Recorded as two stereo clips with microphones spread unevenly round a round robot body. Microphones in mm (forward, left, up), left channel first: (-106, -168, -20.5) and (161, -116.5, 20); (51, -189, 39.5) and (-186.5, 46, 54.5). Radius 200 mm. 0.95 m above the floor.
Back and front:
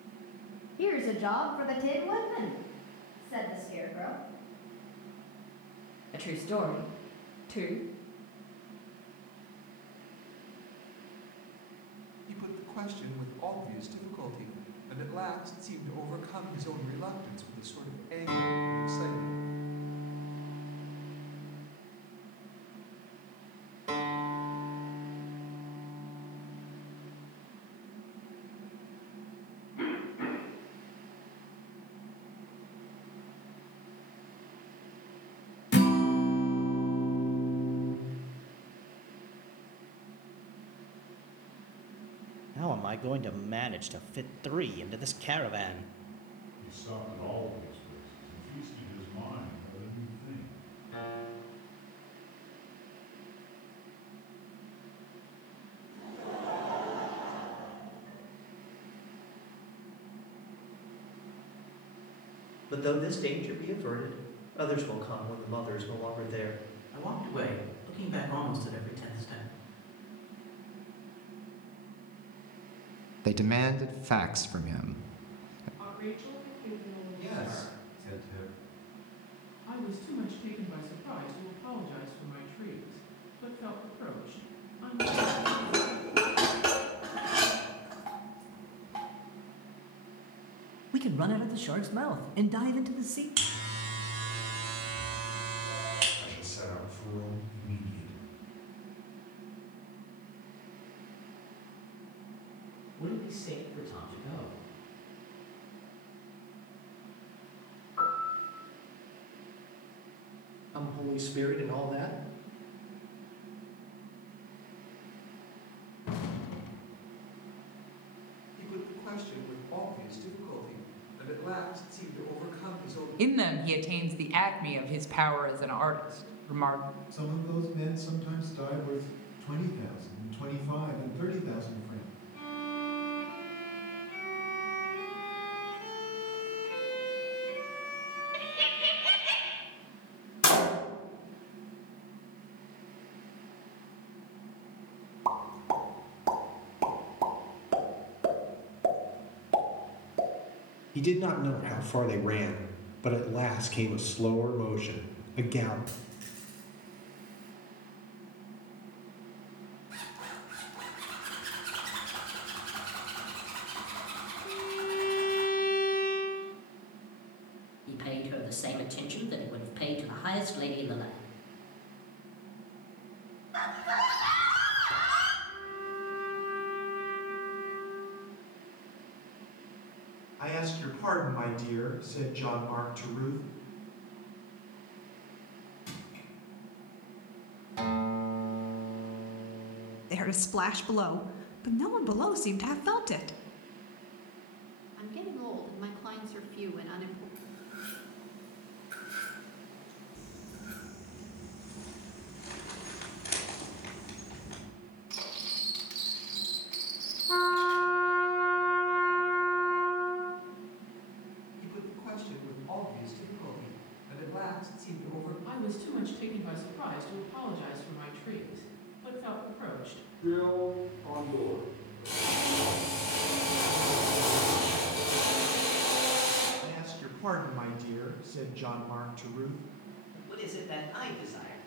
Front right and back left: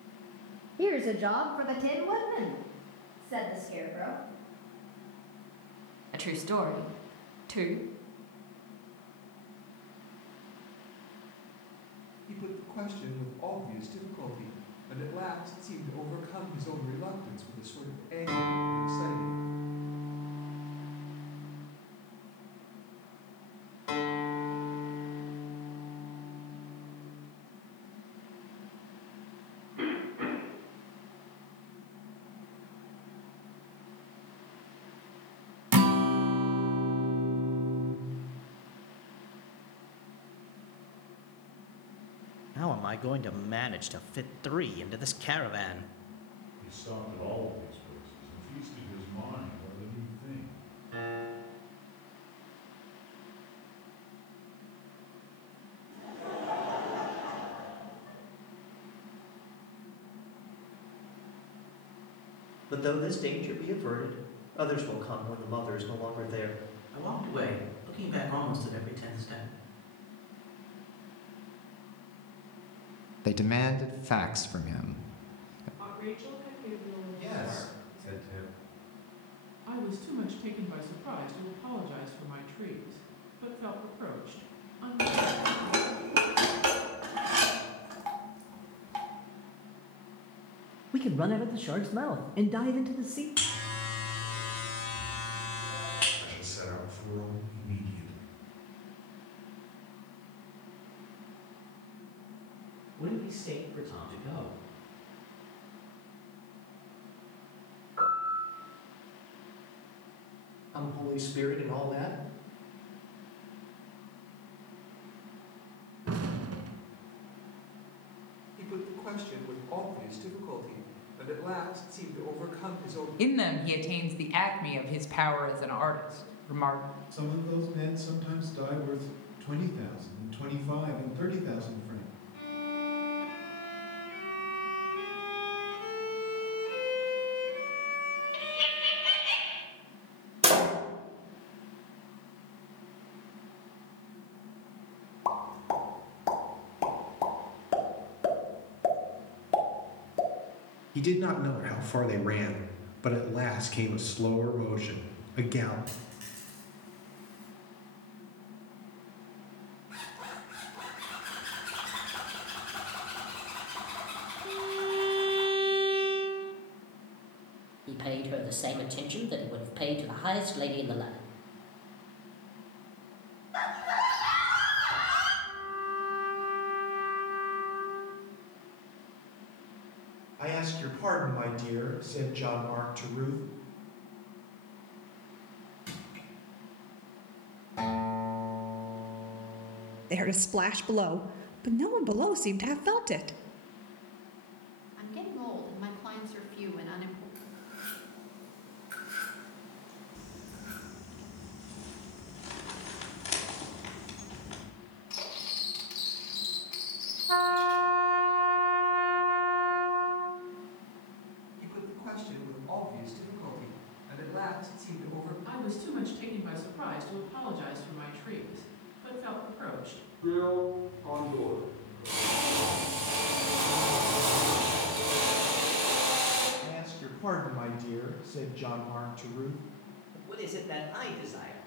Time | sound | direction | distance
0.8 | a woman speaking | 140° right | 0.7 m
6.1 | a woman speaking | 135° left | 1.0 m
12.3 | a woman speaking | 25° left | 1.3 m
18.3 | a guitar | 175° right | 4 m
23.9 | a guitar | 55° right | 2.0 m
29.8 | a cough | 160° left | 4 m
35.7 | a guitar | 145° left | 1.1 m
42.5 | a man speaking | 50° right | 0.5 m
46.6 | a man speaking | 170° right | 5 m
50.9 | a piano | 150° left | 2.5 m
55.9 | laughter | 75° left | 1.8 m
62.7 | a man speaking | 120° right | 2.5 m
66.9 | a man speaking | 175° right | 6 m
73.2 | a man speaking | 10° right | 0.5 m
75.8 | a woman speaking | 65° left | 3 m
77.2 | a man speaking | 155° right | 5 m
79.7 | a woman speaking | 165° left | 1.3 m
85.0 | dishes clattering | 90° left | 1.0 m
90.9 | a man speaking | 45° left | 0.6 m
93.4 | a buzzer | 40° left | 2 m
96.2 | a man speaking | 175° right | 4.5 m
103.0 | a man speaking | 170° left | 4.5 m
108.0 | a piano | 165° right | 4 m
110.7 | a man speaking | 40° right | 2 m
116.1 | an explosion | 170° right | 0.5 m
118.6 | a woman speaking | 140° right | 4 m
123.2 | a woman speaking | 10° right | 0.8 m
127.1 | a man speaking | 170° right | 4 m
132.3 | a violin | 165° right | 6 m
138.3 | laughter | 70° right | 2.5 m
140.4 | a door slam | 150° right | 2.5 m
145.2 | a pop | 15° right | 1.6 m
150.9 | a man speaking | 105° right | 1.7 m
155.9 | a dropped coin | 75° left | 1.4 m
159.9 | a zipper | 50° left | 2.5 m
164.4 | a violin | 155° right | 0.7 m
167.9 | a man speaking | 150° right | 2 m
173.5 | a scream | 30° right | 1.8 m
175.4 | a trumpet | 145° right | 3.5 m
180.4 | a man speaking | 155° right | 4.5 m
185.9 | crushing | 175° right | 5 m
187.8 | a guitar | 35° left | 1.4 m
190.1 | a woman speaking | 155° right | 0.5 m
195.0 | a woman speaking | 25° right | 2 m
197.3 | cutlery clinking | 85° left | 3 m
200.2 | crumpling | 115° right | 3 m
205.1 | cutlery clinking | 5° right | 2.5 m
207.3 | a trumpet | 100° left | 0.5 m
211.6 | a woman speaking | 170° right | 5.5 m
215.4 | a woman speaking | straight behind | 5.5 m
220.2 | a drill | 160° left | 4 m
226.6 | a man speaking | 25° left | 0.9 m
230.1 | a man speaking | 145° right | 3.5 m